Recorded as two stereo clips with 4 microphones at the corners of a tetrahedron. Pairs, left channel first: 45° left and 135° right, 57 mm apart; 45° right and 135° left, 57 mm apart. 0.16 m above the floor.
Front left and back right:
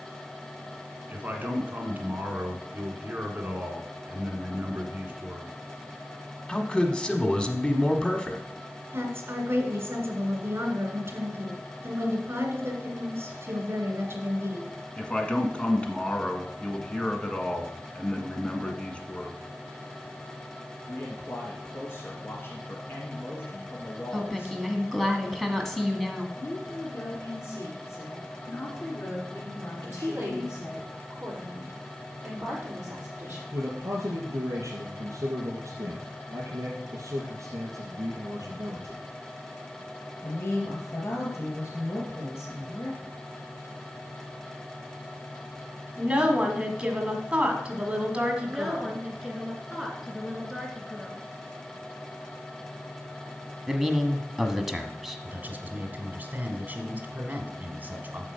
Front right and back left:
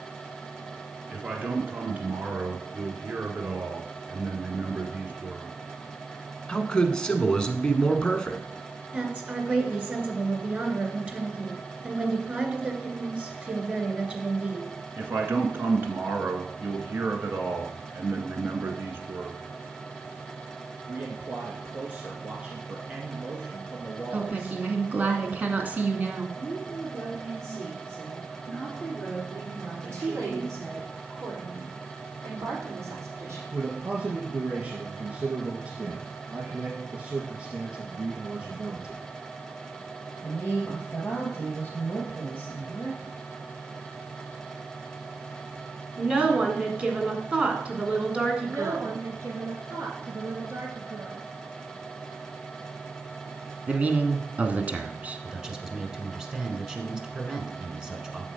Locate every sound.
1.1 s a man speaking: straight behind, 1.7 m
6.5 s a man speaking: 5° left, 1.0 m
8.9 s a woman speaking: 165° right, 2 m
15.0 s a man speaking: 110° left, 1.5 m
20.9 s a man speaking: 75° left, 1.5 m
24.1 s a woman speaking: 130° left, 1.6 m
26.4 s a woman speaking: 35° left, 2.5 m
29.8 s a woman speaking: 175° left, 5 m
33.5 s a man speaking: 160° right, 4.5 m
40.2 s a woman speaking: 20° left, 3 m
46.0 s a woman speaking: straight behind, 1.7 m
48.4 s a woman speaking: 135° left, 2.5 m
53.7 s a man speaking: 145° left, 1.1 m
55.2 s a man speaking: 155° right, 1.4 m